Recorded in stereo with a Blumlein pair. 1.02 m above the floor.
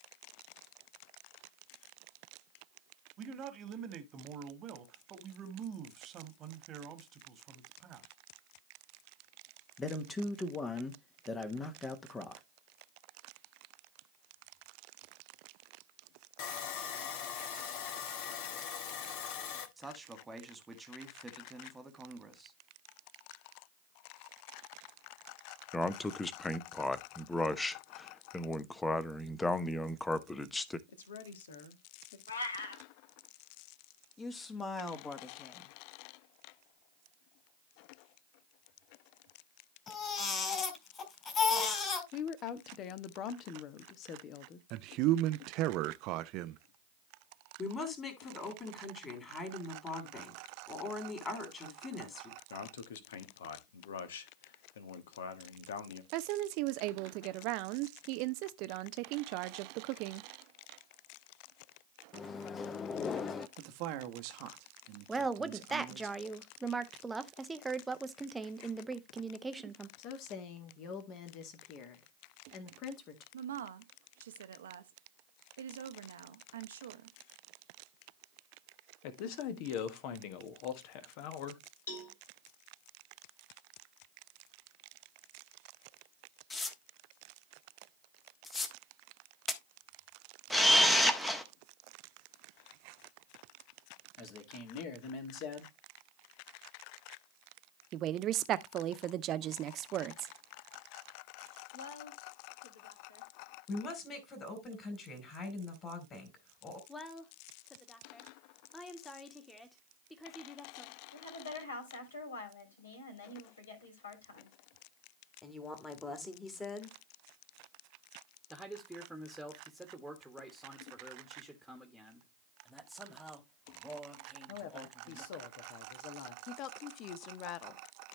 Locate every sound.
3.2 s a man speaking: 30° right, 1.5 m
9.8 s a man speaking: 15° left, 1.2 m
16.4 s sawing: 45° left, 1.3 m
19.8 s a man speaking: 10° right, 1.8 m
25.7 s a man speaking: 10° left, 0.8 m
30.9 s a woman speaking: 60° left, 1.5 m
32.3 s a cat meowing: 70° left, 1.5 m
34.2 s a woman speaking: 20° left, 1.6 m
39.9 s a baby crying: 25° left, 3.5 m
42.1 s a woman speaking: 35° left, 1.1 m
44.7 s a man speaking: 40° right, 0.7 m
47.6 s a woman speaking: 25° left, 3 m
52.5 s a man speaking: 60° left, 1.3 m
56.1 s a woman speaking: 45° right, 0.6 m
62.1 s a microwave: 25° left, 0.6 m
63.6 s a man speaking: 45° right, 1.1 m
65.1 s a woman speaking: 10° right, 0.9 m
70.0 s a woman speaking: 40° left, 1.9 m
73.3 s a woman speaking: 65° right, 1.0 m
79.0 s a man speaking: 45° left, 1.3 m
81.9 s a cowbell: 65° left, 3 m
86.5 s tearing paper: 15° left, 1.3 m
90.5 s a camera shutter: 5° left, 1.2 m
94.2 s a man speaking: 40° left, 2.5 m
97.9 s a woman speaking: 30° right, 0.5 m
101.7 s a woman speaking: 65° left, 2 m
103.7 s a woman speaking: 25° left, 3.5 m
106.9 s a woman speaking: 10° left, 1.8 m
111.1 s a woman speaking: 70° left, 3 m
115.4 s a woman speaking: 15° left, 2 m
118.5 s a man speaking: straight ahead, 1.6 m
122.7 s a man speaking: straight ahead, 1.8 m
124.5 s a man speaking: 50° left, 1.6 m
126.5 s a woman speaking: 40° left, 0.8 m